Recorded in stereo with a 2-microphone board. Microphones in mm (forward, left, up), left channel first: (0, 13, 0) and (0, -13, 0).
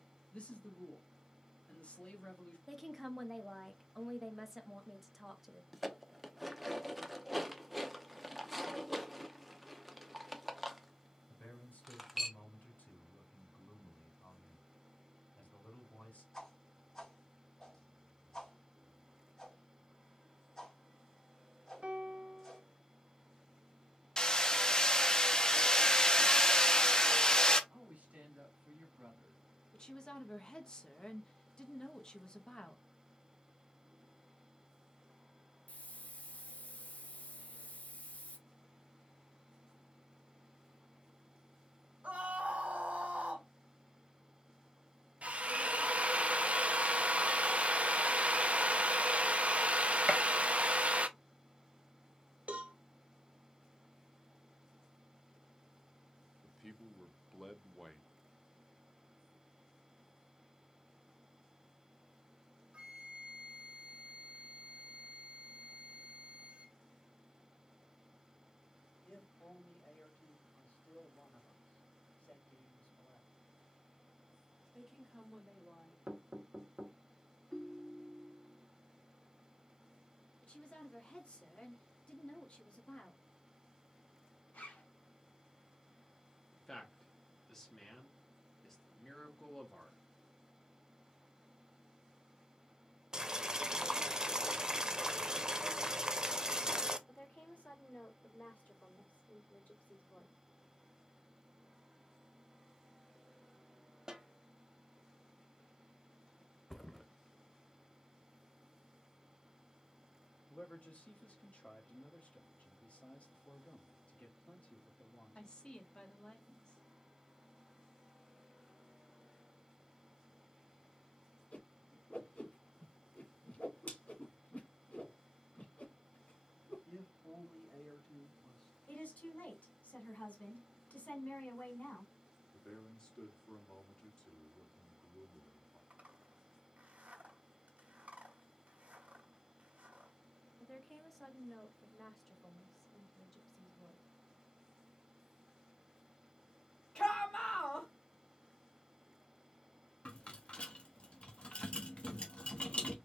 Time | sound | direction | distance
0.3 | a man speaking | 55° left (ahead or behind) | 1.2 m
2.7 | a woman speaking | 5° right (ahead or behind) | 1.0 m
5.7 | dishes clattering | 5° right (ahead or behind) | 0.7 m
11.3 | a man speaking | 75° left (ahead or behind) | 3 m
16.3 | a whoosh | 20° left (ahead or behind) | 2.0 m
21.8 | a piano | 55° right (ahead or behind) | 0.8 m
24.2 | hammering | 30° left (ahead or behind) | 0.6 m
27.7 | a woman speaking | 70° right (ahead or behind) | 2 m
29.7 | a woman speaking | 30° left (ahead or behind) | 0.9 m
35.7 | a hiss | 65° left (ahead or behind) | 0.8 m
42.0 | a scream | 60° right (ahead or behind) | 2 m
45.2 | a drill | 60° right (ahead or behind) | 0.6 m
50.1 | a gunshot | 10° left (ahead or behind) | 0.7 m
52.5 | a cowbell | 65° right (ahead or behind) | 0.9 m
56.4 | a man speaking | centre (ahead or behind) | 0.6 m
62.7 | a flute | 40° right (ahead or behind) | 0.9 m
69.0 | a man speaking | 70° left (ahead or behind) | 2.5 m
74.7 | a woman speaking | centre (ahead or behind) | 2 m
76.1 | knocking | 70° right (ahead or behind) | 1.5 m
77.5 | a ringtone | 10° left (ahead or behind) | 1.2 m
80.4 | a woman speaking | 45° left (ahead or behind) | 1.7 m
84.5 | a zipper | 85° left | 3 m
86.5 | a man speaking | 10° left (ahead or behind) | 1.3 m
93.1 | boiling | 30° right (ahead or behind) | 0.6 m
97.1 | a woman speaking | 70° left (ahead or behind) | 2.5 m
104.1 | a snare drum | 25° right (ahead or behind) | 0.8 m
106.7 | a thud | 5° left (ahead or behind) | 0.6 m
110.5 | a man speaking | 60° left (ahead or behind) | 1.6 m
115.3 | a woman speaking | 35° left (ahead or behind) | 1.4 m
121.5 | a whoosh | 65° left (ahead or behind) | 2.0 m
126.9 | a man speaking | 20° left (ahead or behind) | 1.5 m
128.9 | a woman speaking | 85° left | 2.5 m
132.5 | a man speaking | 35° left (ahead or behind) | 1.7 m
135.9 | a zipper | 65° right (ahead or behind) | 1.5 m
140.6 | a woman speaking | 5° left (ahead or behind) | 1.2 m
146.9 | a shout | 35° left (ahead or behind) | 2.5 m
150.1 | a rattle | 45° left (ahead or behind) | 1.1 m